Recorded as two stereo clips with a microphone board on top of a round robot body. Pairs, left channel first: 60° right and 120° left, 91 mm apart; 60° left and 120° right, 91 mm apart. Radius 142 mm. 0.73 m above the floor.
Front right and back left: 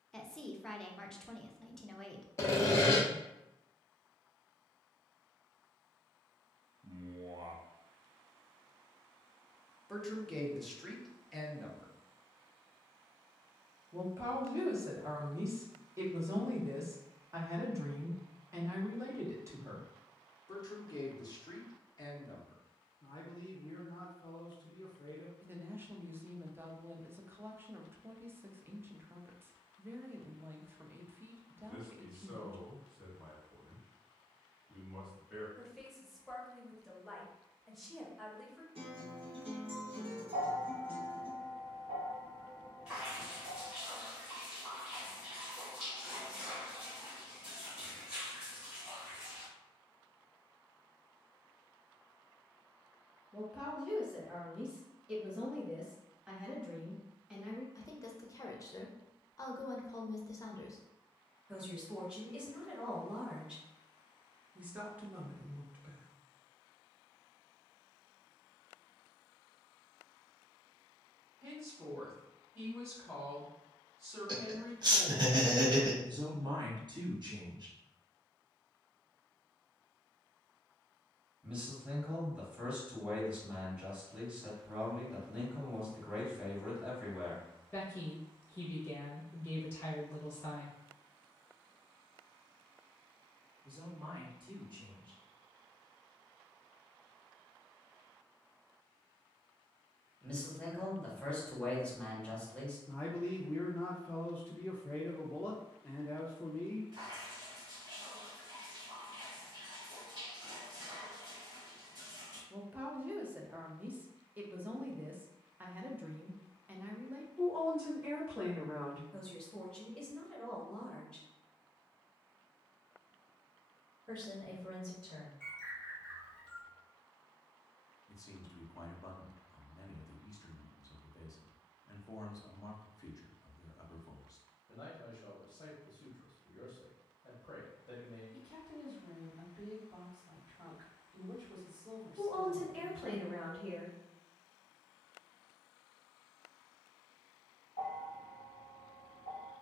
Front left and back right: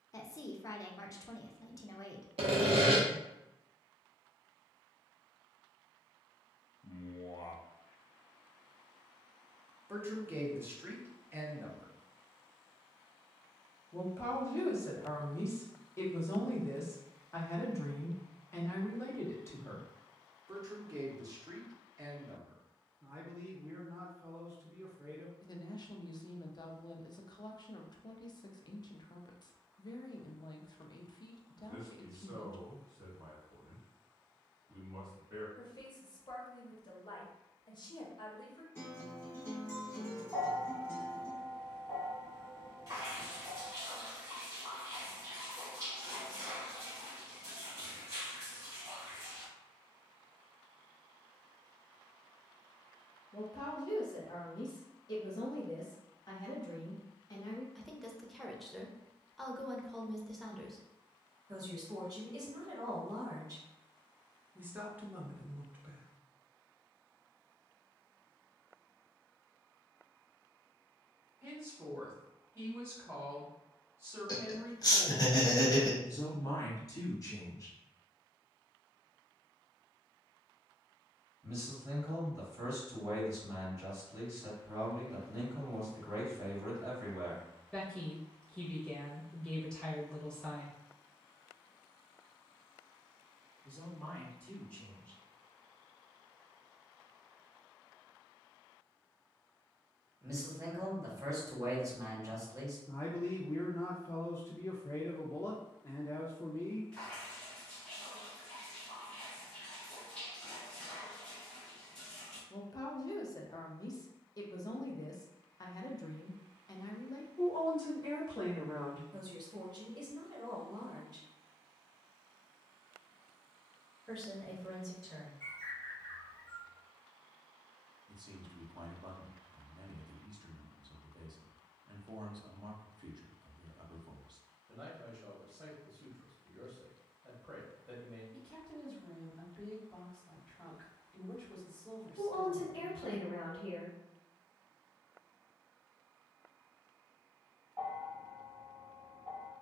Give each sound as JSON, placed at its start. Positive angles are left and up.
{"t": 0.1, "sound": "a woman speaking", "azimuth_deg": 20, "distance_m": 0.6}
{"t": 2.4, "sound": "sawing", "azimuth_deg": -120, "distance_m": 0.5}
{"t": 6.8, "sound": "a man speaking", "azimuth_deg": 90, "distance_m": 0.5}
{"t": 9.9, "sound": "a man speaking", "azimuth_deg": -150, "distance_m": 0.8}
{"t": 13.9, "sound": "a woman speaking", "azimuth_deg": 95, "distance_m": 1.0}
{"t": 20.5, "sound": "a man speaking", "azimuth_deg": -90, "distance_m": 0.8}
{"t": 23.0, "sound": "a man speaking", "azimuth_deg": -70, "distance_m": 0.7}
{"t": 25.4, "sound": "a woman speaking", "azimuth_deg": 60, "distance_m": 0.6}
{"t": 31.6, "sound": "a man speaking", "azimuth_deg": -160, "distance_m": 1.5}
{"t": 35.6, "sound": "a woman speaking", "azimuth_deg": 30, "distance_m": 0.8}
{"t": 38.8, "sound": "a guitar", "azimuth_deg": 130, "distance_m": 1.6}
{"t": 40.3, "sound": "a bell", "azimuth_deg": 140, "distance_m": 1.5}
{"t": 42.9, "sound": "dripping", "azimuth_deg": -160, "distance_m": 1.3}
{"t": 53.3, "sound": "a woman speaking", "azimuth_deg": 45, "distance_m": 1.3}
{"t": 57.8, "sound": "a woman speaking", "azimuth_deg": -30, "distance_m": 0.7}
{"t": 61.5, "sound": "a woman speaking", "azimuth_deg": -160, "distance_m": 1.5}
{"t": 64.5, "sound": "a woman speaking", "azimuth_deg": 180, "distance_m": 0.9}
{"t": 71.4, "sound": "a woman speaking", "azimuth_deg": 180, "distance_m": 1.4}
{"t": 74.3, "sound": "laughter", "azimuth_deg": 95, "distance_m": 1.2}
{"t": 76.0, "sound": "a man speaking", "azimuth_deg": 105, "distance_m": 1.4}
{"t": 81.4, "sound": "a man speaking", "azimuth_deg": -170, "distance_m": 1.8}
{"t": 87.7, "sound": "a woman speaking", "azimuth_deg": -10, "distance_m": 1.0}
{"t": 93.6, "sound": "a man speaking", "azimuth_deg": 135, "distance_m": 1.7}
{"t": 100.2, "sound": "a man speaking", "azimuth_deg": -130, "distance_m": 1.2}
{"t": 102.9, "sound": "a man speaking", "azimuth_deg": 10, "distance_m": 0.5}
{"t": 106.9, "sound": "dripping", "azimuth_deg": 135, "distance_m": 1.4}
{"t": 112.5, "sound": "a woman speaking", "azimuth_deg": 60, "distance_m": 0.7}
{"t": 117.4, "sound": "a woman speaking", "azimuth_deg": 50, "distance_m": 1.2}
{"t": 119.1, "sound": "a woman speaking", "azimuth_deg": -140, "distance_m": 1.1}
{"t": 124.1, "sound": "a woman speaking", "azimuth_deg": 150, "distance_m": 1.4}
{"t": 125.4, "sound": "a bird", "azimuth_deg": 5, "distance_m": 1.1}
{"t": 128.1, "sound": "a man speaking", "azimuth_deg": -100, "distance_m": 0.7}
{"t": 134.7, "sound": "a man speaking", "azimuth_deg": -55, "distance_m": 0.9}
{"t": 138.3, "sound": "a woman speaking", "azimuth_deg": 140, "distance_m": 1.4}
{"t": 142.2, "sound": "a woman speaking", "azimuth_deg": 30, "distance_m": 1.0}
{"t": 147.8, "sound": "a bell", "azimuth_deg": -45, "distance_m": 0.8}